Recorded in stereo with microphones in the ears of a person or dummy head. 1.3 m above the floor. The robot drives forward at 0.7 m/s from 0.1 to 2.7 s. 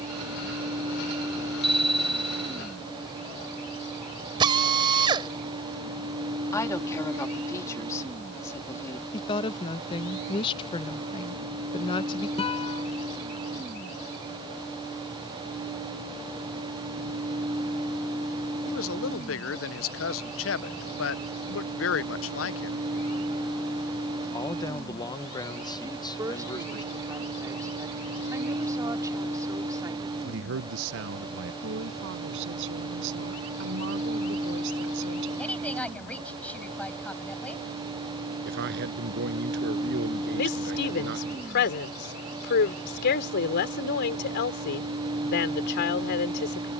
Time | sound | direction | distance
1.6 | a bicycle bell | centre (ahead or behind) | ?
4.4 | a drill | 25° right (ahead or behind) | ?
6.5 | a woman speaking | 15° left (ahead or behind) | ?
9.1 | a woman speaking | 30° left (ahead or behind) | ?
12.4 | a guitar | 30° left (ahead or behind) | ?
18.7 | a man speaking | 65° left (ahead or behind) | ?
24.3 | a man speaking | 20° left (ahead or behind) | ?
25.8 | a woman speaking | 20° right (ahead or behind) | ?
30.2 | a man speaking | 75° right (ahead or behind) | ?
31.6 | a woman speaking | 70° right (ahead or behind) | ?
35.4 | a woman speaking | 5° left (ahead or behind) | ?
38.5 | a man speaking | 60° right (ahead or behind) | ?
40.4 | a woman speaking | 60° left (ahead or behind) | ?